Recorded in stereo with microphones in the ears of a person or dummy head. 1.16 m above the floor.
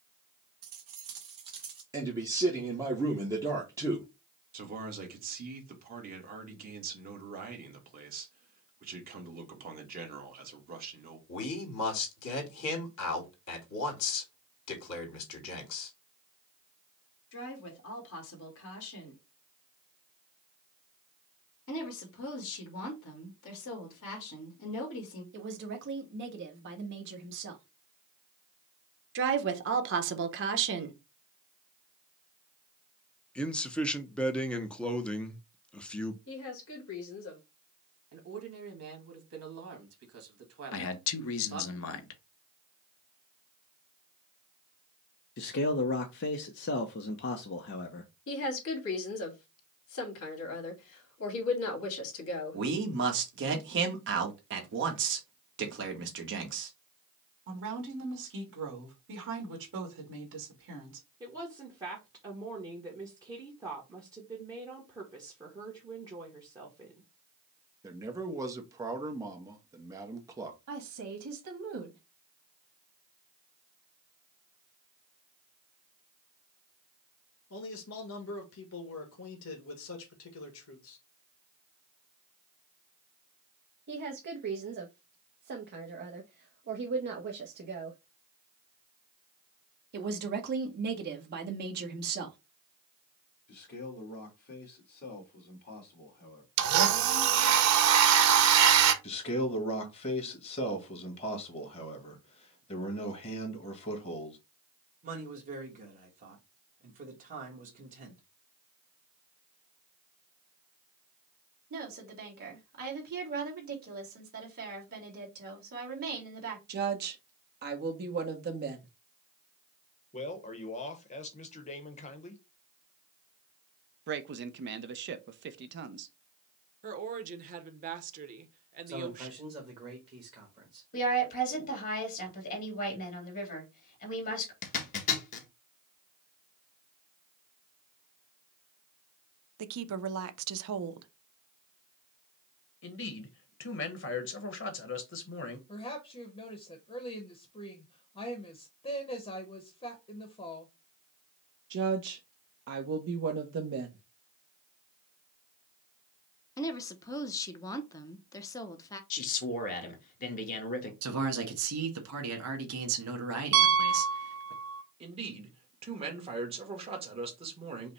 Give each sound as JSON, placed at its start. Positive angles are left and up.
{"t": 0.6, "sound": "keys jangling", "side_deg": -45, "distance_m": 1.1}
{"t": 1.9, "sound": "a man speaking", "side_deg": -15, "distance_m": 0.9}
{"t": 4.5, "sound": "a man speaking", "side_deg": -35, "distance_m": 1.3}
{"t": 11.3, "sound": "a man speaking", "side_deg": 70, "distance_m": 2.5}
{"t": 17.3, "sound": "a woman speaking", "side_deg": 60, "distance_m": 1.8}
{"t": 21.7, "sound": "a woman speaking", "side_deg": 65, "distance_m": 1.7}
{"t": 25.3, "sound": "a woman speaking", "side_deg": -55, "distance_m": 1.2}
{"t": 29.1, "sound": "a woman speaking", "side_deg": -55, "distance_m": 1.0}
{"t": 33.4, "sound": "a man speaking", "side_deg": 0, "distance_m": 0.6}
{"t": 36.3, "sound": "a woman speaking", "side_deg": 70, "distance_m": 1.5}
{"t": 38.1, "sound": "a man speaking", "side_deg": -70, "distance_m": 1.9}
{"t": 40.7, "sound": "a man speaking", "side_deg": 65, "distance_m": 0.9}
{"t": 45.4, "sound": "a man speaking", "side_deg": 50, "distance_m": 0.6}
{"t": 48.3, "sound": "a woman speaking", "side_deg": 70, "distance_m": 2.0}
{"t": 52.5, "sound": "a man speaking", "side_deg": -55, "distance_m": 1.2}
{"t": 57.5, "sound": "a woman speaking", "side_deg": -55, "distance_m": 1.8}
{"t": 61.2, "sound": "a woman speaking", "side_deg": -15, "distance_m": 1.1}
{"t": 67.8, "sound": "a man speaking", "side_deg": -15, "distance_m": 0.7}
{"t": 70.7, "sound": "a woman speaking", "side_deg": -80, "distance_m": 1.4}
{"t": 77.5, "sound": "a man speaking", "side_deg": 70, "distance_m": 1.3}
{"t": 83.9, "sound": "a woman speaking", "side_deg": -45, "distance_m": 0.8}
{"t": 89.9, "sound": "a woman speaking", "side_deg": -45, "distance_m": 1.2}
{"t": 93.5, "sound": "a man speaking", "side_deg": 45, "distance_m": 1.7}
{"t": 96.6, "sound": "a blender", "side_deg": -90, "distance_m": 0.9}
{"t": 99.0, "sound": "a man speaking", "side_deg": 30, "distance_m": 1.5}
{"t": 105.0, "sound": "a man speaking", "side_deg": -35, "distance_m": 1.3}
{"t": 111.7, "sound": "a woman speaking", "side_deg": -40, "distance_m": 2.0}
{"t": 116.7, "sound": "a woman speaking", "side_deg": -40, "distance_m": 1.0}
{"t": 120.1, "sound": "a man speaking", "side_deg": 40, "distance_m": 0.9}
{"t": 124.1, "sound": "a man speaking", "side_deg": -50, "distance_m": 0.6}
{"t": 126.8, "sound": "a woman speaking", "side_deg": -45, "distance_m": 0.8}
{"t": 128.9, "sound": "a man speaking", "side_deg": -20, "distance_m": 1.2}
{"t": 130.9, "sound": "a woman speaking", "side_deg": 40, "distance_m": 2.5}
{"t": 134.6, "sound": "a zipper", "side_deg": 35, "distance_m": 1.1}
{"t": 139.6, "sound": "a woman speaking", "side_deg": -85, "distance_m": 0.6}
{"t": 142.8, "sound": "a man speaking", "side_deg": 60, "distance_m": 1.0}
{"t": 145.7, "sound": "a woman speaking", "side_deg": 30, "distance_m": 0.8}
{"t": 151.7, "sound": "a woman speaking", "side_deg": -50, "distance_m": 0.6}
{"t": 156.6, "sound": "a woman speaking", "side_deg": 15, "distance_m": 0.7}
{"t": 159.1, "sound": "a man speaking", "side_deg": 40, "distance_m": 1.4}
{"t": 161.0, "sound": "a man speaking", "side_deg": -80, "distance_m": 1.6}
{"t": 163.5, "sound": "a piano", "side_deg": -80, "distance_m": 0.7}
{"t": 165.0, "sound": "a man speaking", "side_deg": -25, "distance_m": 1.3}